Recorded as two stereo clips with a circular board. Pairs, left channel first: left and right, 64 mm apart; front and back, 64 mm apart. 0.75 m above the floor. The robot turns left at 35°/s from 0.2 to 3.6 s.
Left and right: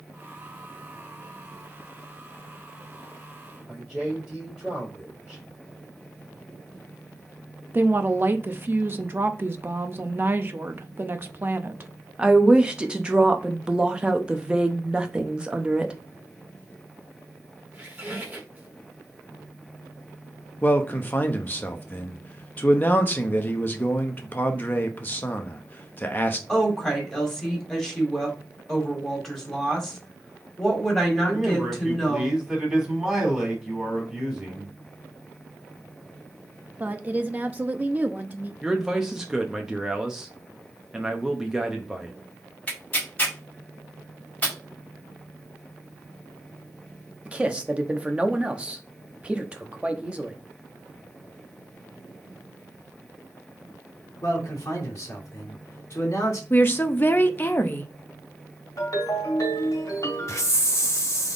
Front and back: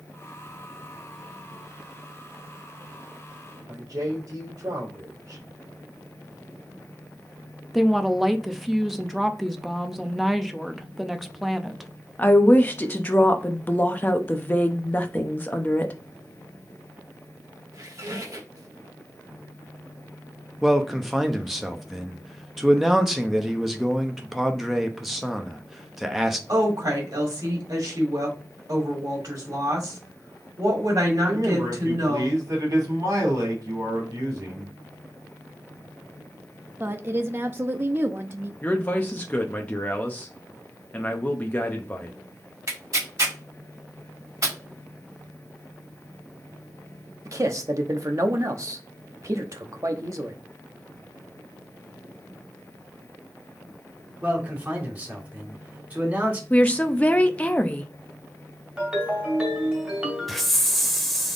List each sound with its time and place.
3.7 s a man speaking: 170° right, 2.5 m
7.7 s a woman speaking: 95° right, 0.5 m
12.2 s a woman speaking: 30° right, 0.7 m
17.7 s a squeak: 155° right, 1.7 m
20.6 s a man speaking: 95° left, 0.7 m
26.5 s a woman speaking: 175° left, 2 m
31.3 s a man speaking: 170° right, 2.5 m
36.8 s a woman speaking: 145° right, 0.6 m
38.6 s a man speaking: 15° right, 0.6 m
42.7 s tearing paper: 150° left, 1.7 m
47.2 s a man speaking: 160° right, 0.8 m
54.2 s a man speaking: 115° left, 2.5 m
56.5 s a woman speaking: 55° left, 0.5 m
58.8 s a ringtone: 105° left, 1.8 m
60.3 s a hiss: 90° left, 0.6 m